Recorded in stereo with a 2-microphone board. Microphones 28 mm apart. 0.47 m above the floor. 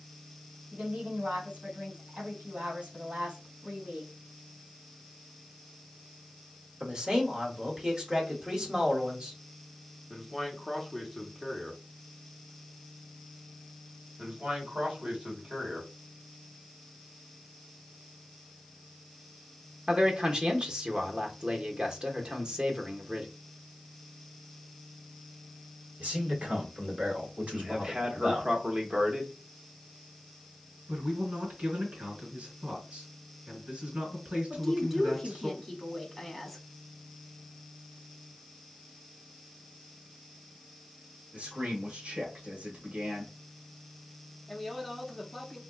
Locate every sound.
0.7 s a woman speaking: 60° right (ahead or behind), 2.5 m
6.8 s a man speaking: 25° right (ahead or behind), 1.2 m
10.1 s a man speaking: 5° right (ahead or behind), 1.0 m
14.2 s a man speaking: 40° right (ahead or behind), 1.9 m
19.9 s a man speaking: 30° right (ahead or behind), 0.9 m
26.0 s a man speaking: 50° right (ahead or behind), 2 m
27.5 s a man speaking: 35° right (ahead or behind), 0.9 m
30.9 s a man speaking: 60° right (ahead or behind), 2 m
34.5 s a woman speaking: 5° right (ahead or behind), 1.0 m
41.3 s a man speaking: 55° right (ahead or behind), 2 m
44.5 s a man speaking: centre (ahead or behind), 0.9 m